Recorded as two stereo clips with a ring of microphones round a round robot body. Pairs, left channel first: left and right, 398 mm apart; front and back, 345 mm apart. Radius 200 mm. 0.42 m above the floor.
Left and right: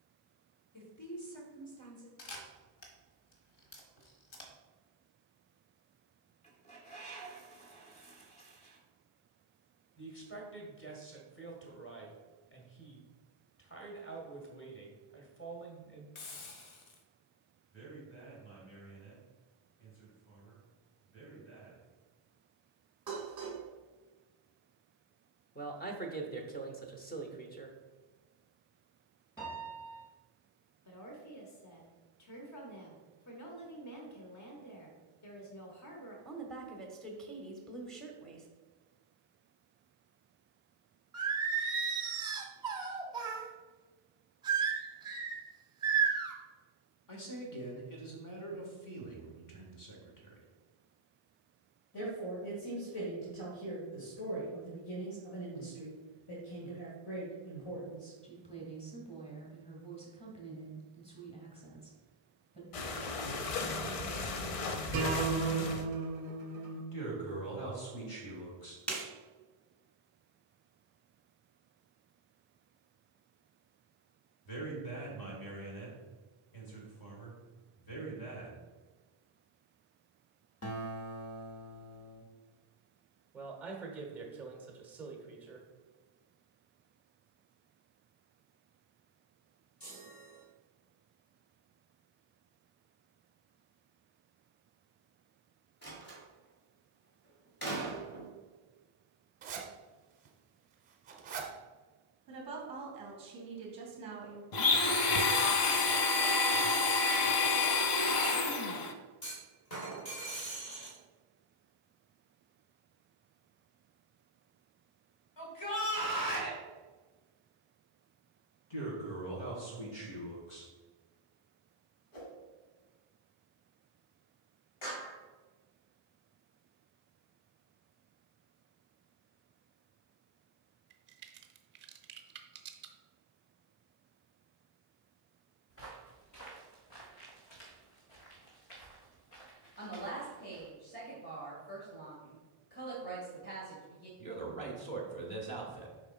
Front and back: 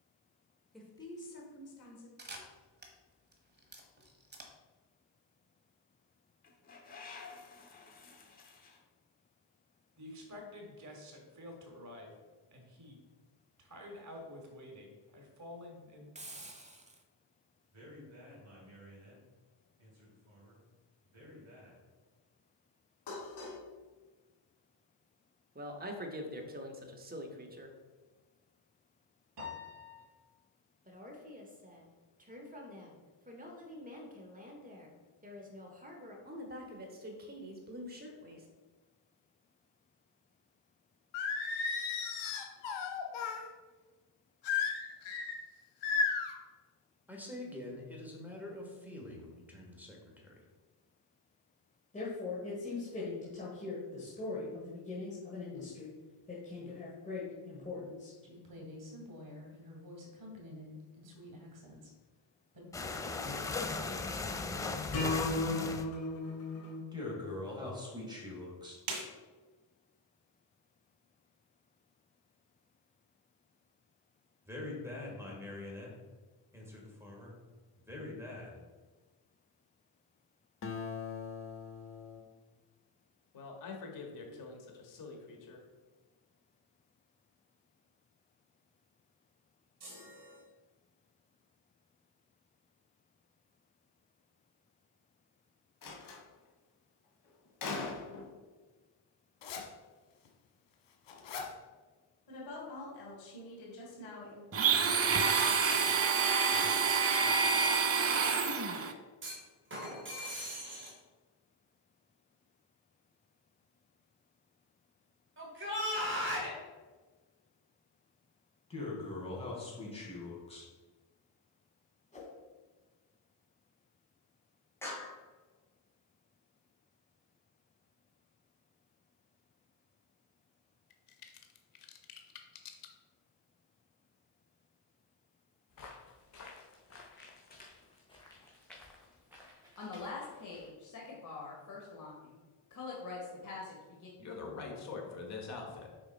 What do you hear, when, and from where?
0.7 s a woman speaking: 90° left, 1.6 m; by 2.1 s 10° left, 2.0 m
2.2 s a camera shutter: 120° left, 1.3 m
6.4 s a bird: 35° left, 1.3 m
10.0 s a man speaking: 150° left, 1.7 m
16.1 s a hiss: 110° left, 0.9 m
17.7 s a man speaking: 145° left, 3 m
23.1 s dishes clattering: 5° right, 3 m
25.6 s a man speaking: 140° left, 0.9 m
29.4 s a piano: 170° left, 3 m
30.9 s a woman speaking: 120° left, 1.2 m
36.2 s a woman speaking: 175° left, 1.1 m
41.1 s singing: 10° right, 1.0 m
47.1 s a man speaking: 95° left, 1.7 m
51.9 s a woman speaking: 65° left, 1.9 m
58.2 s a woman speaking: 160° left, 2 m
62.7 s breathing: 80° left, 0.7 m
64.9 s a guitar: 35° right, 2.5 m
66.9 s a man speaking: 105° left, 2.5 m
68.9 s a snare drum: 175° left, 1.4 m
74.5 s a man speaking: 100° left, 2 m
80.6 s a guitar: 45° left, 0.9 m
83.3 s a man speaking: 5° right, 1.4 m
89.8 s a chime: 140° left, 3 m
95.8 s a door slam: 25° left, 2 m
99.4 s a zipper: 20° right, 1.2 m
102.3 s a woman speaking: 15° right, 3 m
104.5 s a blender: 130° left, 0.6 m
109.2 s a clunk: 135° left, 1.8 m
115.4 s a shout: 125° left, 3 m
118.7 s a man speaking: 75° left, 3.5 m
122.1 s a whoosh: 70° left, 1.5 m
124.8 s a clap: 85° left, 2.5 m
130.9 s a crack: 30° right, 0.6 m
135.7 s footsteps: 30° left, 2 m; by 140.7 s 110° left, 3 m
139.8 s a woman speaking: 25° left, 1.7 m
144.2 s a man speaking: 20° left, 1.6 m